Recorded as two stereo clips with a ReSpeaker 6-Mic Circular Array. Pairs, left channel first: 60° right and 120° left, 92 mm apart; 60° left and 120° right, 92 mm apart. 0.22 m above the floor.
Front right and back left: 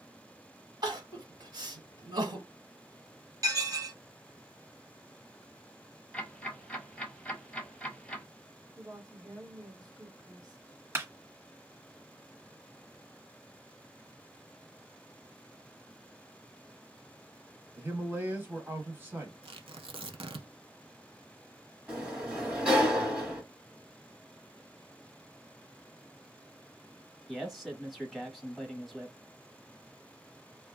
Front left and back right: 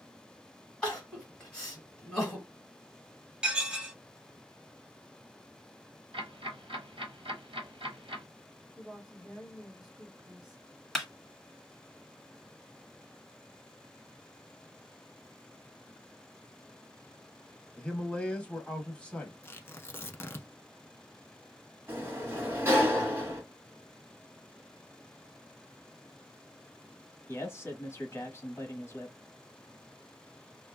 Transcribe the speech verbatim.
No. You want to go? No, it's good, please. The Himalayas were out of sight. Yes, said Mister Jackson, biting his lip.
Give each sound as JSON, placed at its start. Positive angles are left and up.
{"t": 0.8, "sound": "crying", "azimuth_deg": 140, "distance_m": 2.0}
{"t": 3.4, "sound": "dishes clattering", "azimuth_deg": 160, "distance_m": 1.1}
{"t": 6.1, "sound": "ticking", "azimuth_deg": -140, "distance_m": 0.8}
{"t": 8.8, "sound": "a woman speaking", "azimuth_deg": 150, "distance_m": 1.8}
{"t": 10.9, "sound": "a clap", "azimuth_deg": 145, "distance_m": 1.1}
{"t": 17.8, "sound": "a man speaking", "azimuth_deg": 115, "distance_m": 1.0}
{"t": 19.4, "sound": "tearing paper", "azimuth_deg": 120, "distance_m": 0.6}
{"t": 21.9, "sound": "a sliding door", "azimuth_deg": -165, "distance_m": 1.5}
{"t": 27.3, "sound": "a man speaking", "azimuth_deg": 35, "distance_m": 1.1}